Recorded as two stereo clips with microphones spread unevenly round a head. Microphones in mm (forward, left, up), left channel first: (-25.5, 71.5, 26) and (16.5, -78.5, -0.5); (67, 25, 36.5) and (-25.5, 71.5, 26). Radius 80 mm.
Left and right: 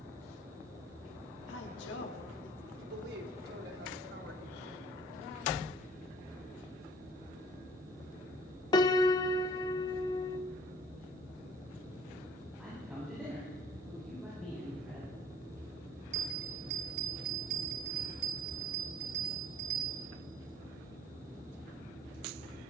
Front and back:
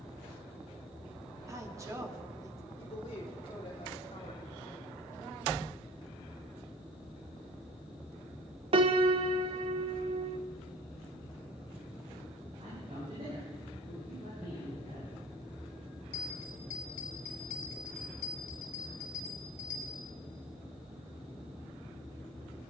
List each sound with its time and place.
1.5 s a woman speaking: 95° left, 2.5 m
2.8 s a woman speaking: 80° right, 3 m
8.7 s a piano: 170° left, 0.8 m
12.6 s a man speaking: 160° right, 8 m
16.1 s a bell: 60° right, 2 m